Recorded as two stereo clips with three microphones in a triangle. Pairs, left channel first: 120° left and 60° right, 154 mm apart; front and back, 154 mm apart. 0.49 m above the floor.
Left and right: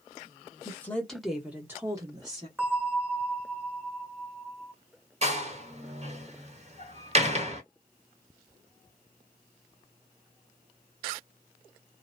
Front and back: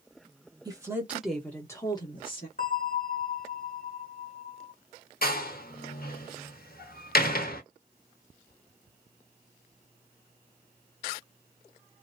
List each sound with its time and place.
0.7 s a woman speaking: 170° left, 1.0 m; by 2.5 s 15° right, 1.2 m
2.6 s a bell: 20° left, 1.3 m
5.2 s a door slam: 15° right, 1.1 m